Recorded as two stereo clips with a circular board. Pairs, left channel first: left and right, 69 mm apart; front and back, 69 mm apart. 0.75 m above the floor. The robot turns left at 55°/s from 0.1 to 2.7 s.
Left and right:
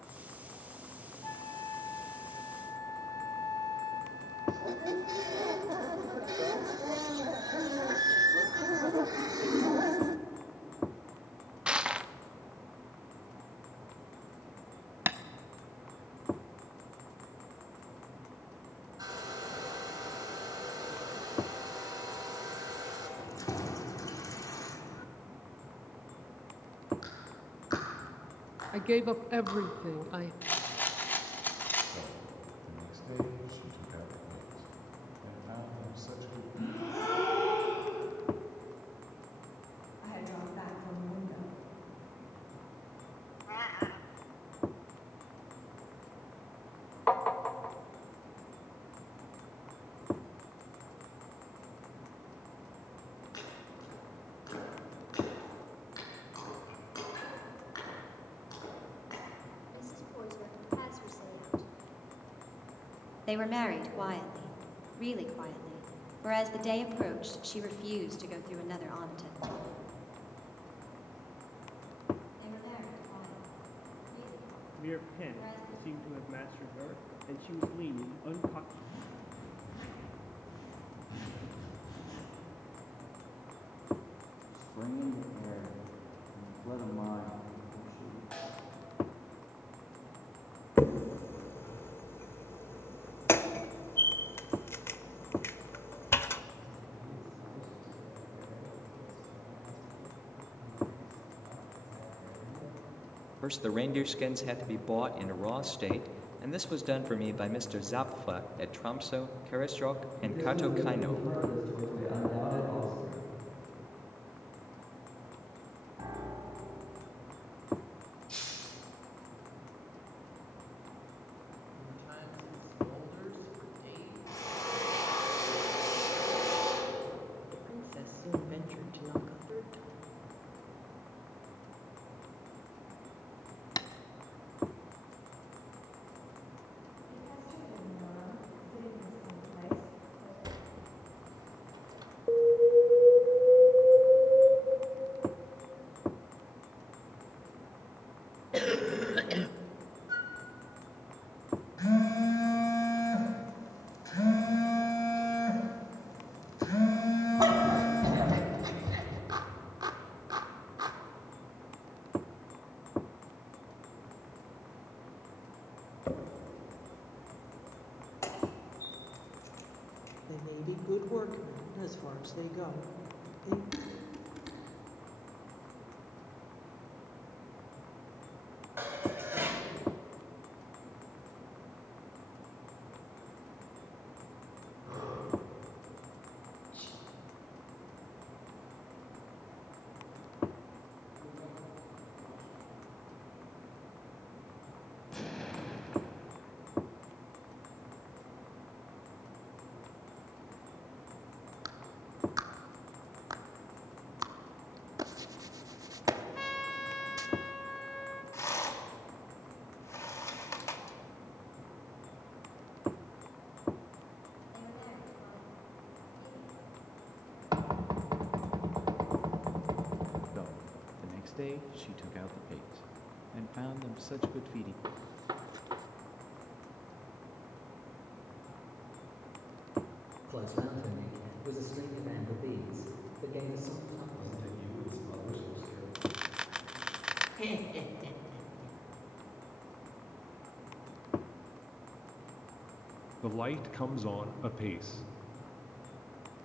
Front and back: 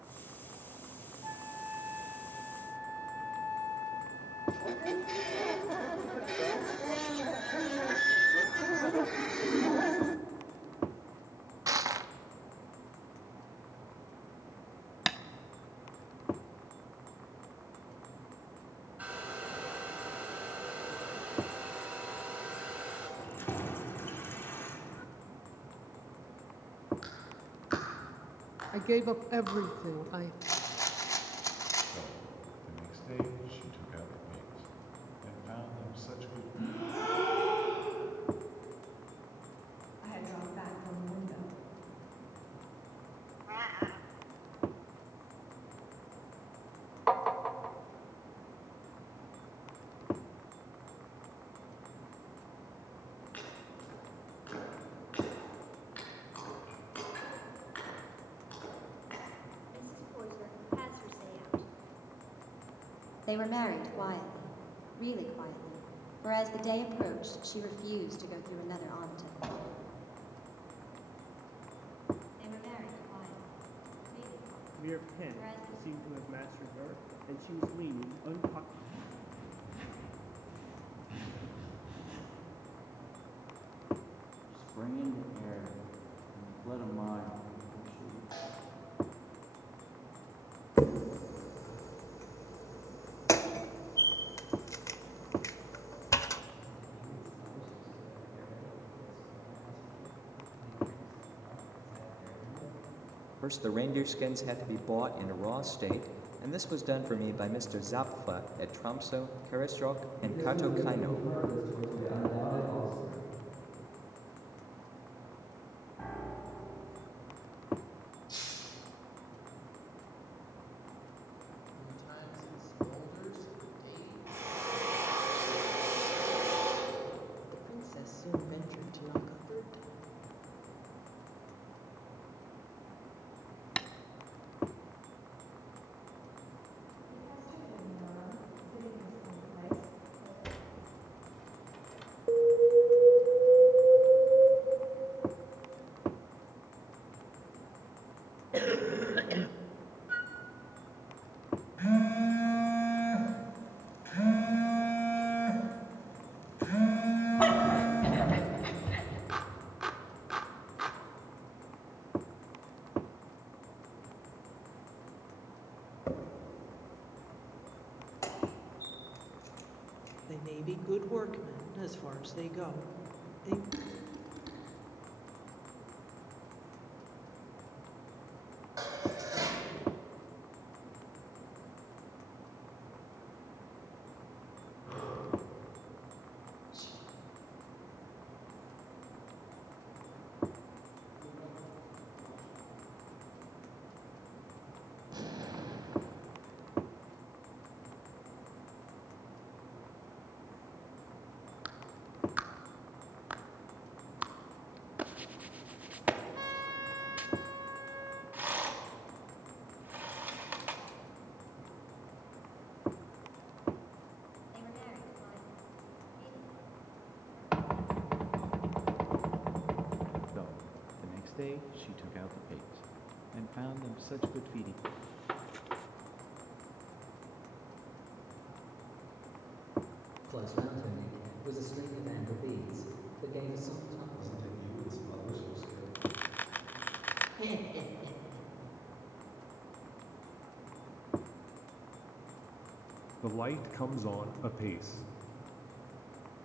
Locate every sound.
1.2 s a flute: 140° left, 3 m; by 5.5 s 55° left, 3 m
4.5 s a squeak: 80° right, 0.7 m
9.2 s throat clearing: straight ahead, 5 m
11.7 s crushing: 165° right, 0.7 m
15.1 s tapping: 90° right, 0.7 m
19.0 s a hair dryer: 110° right, 5.5 m
23.2 s keys jangling: 55° left, 1.4 m
27.0 s a clap: 80° left, 9 m
28.7 s a woman speaking: 155° right, 0.7 m
30.4 s a rattle: 30° left, 2.0 m
31.9 s a man speaking: 75° right, 4.5 m
36.5 s a gasp: 50° left, 7 m
40.0 s a woman speaking: 55° left, 6.5 m
43.5 s a cat meowing: 135° left, 1.2 m
47.1 s tapping: 85° left, 1.0 m
53.3 s chopping: 65° left, 9.5 m
59.7 s a woman speaking: 115° left, 3 m
63.3 s a woman speaking: straight ahead, 1.8 m
69.4 s a door slam: 80° right, 4.5 m
72.4 s a woman speaking: 105° left, 5.5 m
74.8 s a man speaking: 145° left, 0.9 m
78.7 s a zipper: 105° left, 7 m
84.5 s a man speaking: 70° left, 1.9 m
88.3 s a snare drum: 15° left, 5 m
90.8 s a crack: 40° left, 0.8 m
96.5 s a man speaking: 95° right, 5 m
103.4 s a man speaking: 170° right, 1.2 m
110.2 s a man speaking: 10° left, 4.5 m
116.0 s a piano: 70° right, 3 m
118.3 s breaking glass: 15° left, 7.5 m
121.8 s a woman speaking: 30° right, 3.5 m
124.3 s a drill: 125° left, 3.5 m
127.4 s a woman speaking: 30° right, 2 m
133.8 s tapping: 75° left, 0.7 m
137.1 s a woman speaking: 140° left, 5 m
140.4 s a sliding door: 85° right, 1.3 m
142.3 s an alarm: 155° right, 1.5 m
148.5 s a cough: 170° right, 0.6 m
150.1 s a flute: 110° right, 2 m
151.8 s a phone buzzing: 55° left, 3 m
157.4 s a dog barking: 70° right, 2.5 m
159.3 s a clap: 100° right, 1.4 m
166.1 s a crack: 45° left, 1.8 m
170.3 s a woman speaking: 90° left, 1.8 m
173.7 s dishes clattering: 175° right, 4.5 m
178.8 s dishes clattering: 150° right, 3.5 m
184.8 s breathing: 65° right, 9.5 m
186.7 s whispering: 20° left, 6 m
191.2 s a man speaking: 15° right, 8.5 m
195.1 s an explosion: 175° left, 1.6 m
201.7 s a clap: 115° right, 0.9 m
206.3 s a trumpet: 175° left, 4 m
208.3 s a rattle: 120° left, 1.8 m
214.5 s a woman speaking: 70° left, 4.5 m
217.5 s knocking: 100° right, 0.9 m
220.3 s a man speaking: 155° right, 0.9 m
224.8 s a gunshot: 85° right, 1.0 m
230.3 s a man speaking: 140° right, 3 m
234.2 s a man speaking: 25° left, 6 m
235.9 s a squeak: 30° right, 0.5 m
237.4 s laughter: 170° left, 2.5 m
243.2 s a man speaking: 20° left, 1.0 m